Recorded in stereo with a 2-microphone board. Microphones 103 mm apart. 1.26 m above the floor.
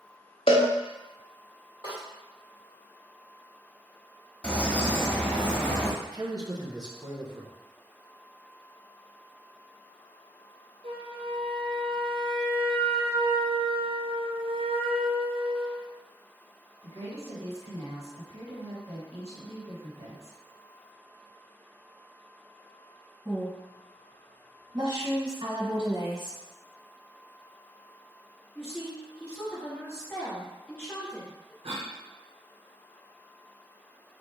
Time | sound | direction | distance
0.5 | a cowbell | 60° left (ahead or behind) | 0.6 m
1.8 | a snare drum | 40° right (ahead or behind) | 2 m
4.4 | a bird | 10° left (ahead or behind) | 1.1 m
6.0 | a man speaking | 40° right (ahead or behind) | 0.9 m
10.8 | a flute | 55° right (ahead or behind) | 0.8 m
16.8 | a woman speaking | 75° right (ahead or behind) | 1.4 m
23.2 | a woman speaking | 45° right (ahead or behind) | 1.7 m
28.6 | a woman speaking | 10° left (ahead or behind) | 2.0 m
31.6 | a cough | 70° right (ahead or behind) | 1.4 m